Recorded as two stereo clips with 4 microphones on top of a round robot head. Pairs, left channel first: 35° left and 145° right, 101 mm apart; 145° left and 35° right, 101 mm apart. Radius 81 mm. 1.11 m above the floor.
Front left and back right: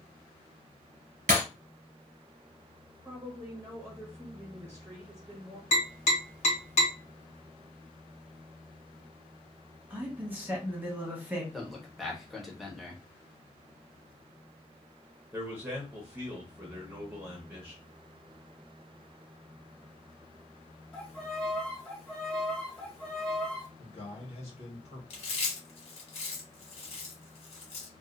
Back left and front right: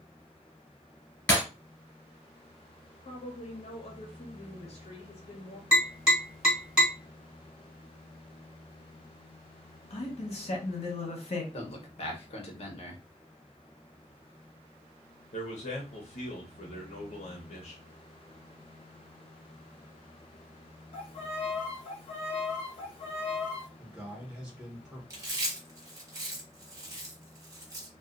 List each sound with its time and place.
1.3 s breaking glass: 145° right, 1.5 m
3.0 s a woman speaking: 145° left, 1.0 m
5.7 s tapping: 45° left, 1.5 m
9.9 s a man speaking: 140° left, 1.1 m
11.5 s a man speaking: 125° left, 1.0 m
15.3 s a man speaking: 140° left, 0.9 m
20.9 s a violin: 120° left, 1.2 m
23.8 s a man speaking: 45° left, 1.3 m
25.1 s chewing: 25° left, 1.3 m